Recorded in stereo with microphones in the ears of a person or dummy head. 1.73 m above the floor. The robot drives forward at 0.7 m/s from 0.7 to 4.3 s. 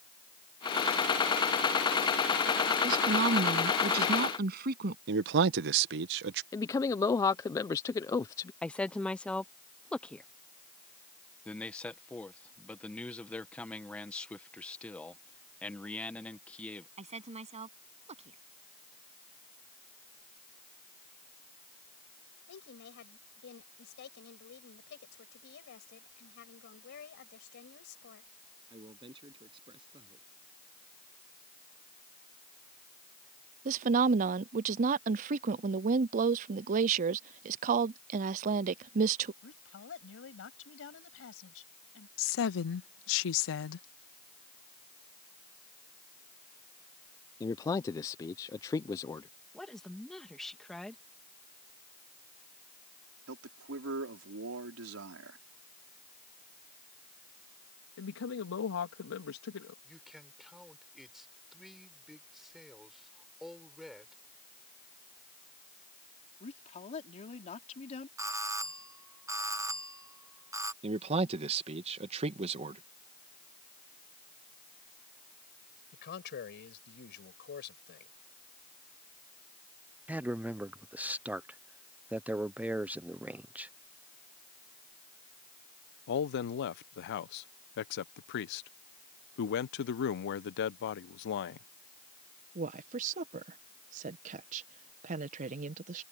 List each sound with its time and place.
2.8 s a woman speaking: 50° right (ahead or behind); by 5.0 s 55° right (ahead or behind)
5.1 s a man speaking: 65° right (ahead or behind)
6.5 s a woman speaking: 20° left (ahead or behind)
8.6 s a woman speaking: 5° left (ahead or behind)
11.4 s a man speaking: 5° left (ahead or behind)
17.0 s a woman speaking: 35° right (ahead or behind)
22.5 s a woman speaking: 60° left (ahead or behind)
28.7 s a man speaking: 25° right (ahead or behind)
33.6 s a woman speaking: 45° right (ahead or behind)
39.4 s a woman speaking: 80° left
42.2 s a woman speaking: 75° left (ahead or behind)
47.4 s a man speaking: 20° left (ahead or behind)
49.5 s a woman speaking: centre (ahead or behind)
53.3 s a man speaking: 85° right
58.0 s a woman speaking: 75° left (ahead or behind)
59.8 s a man speaking: centre (ahead or behind)
66.4 s a woman speaking: 40° left (ahead or behind)
68.2 s a doorbell: 15° right (ahead or behind)
70.8 s a man speaking: 35° right (ahead or behind)
75.9 s a man speaking: 65° left (ahead or behind)
80.1 s a man speaking: 10° right (ahead or behind)
86.1 s a man speaking: 60° left (ahead or behind)
92.5 s a woman speaking: 45° right (ahead or behind)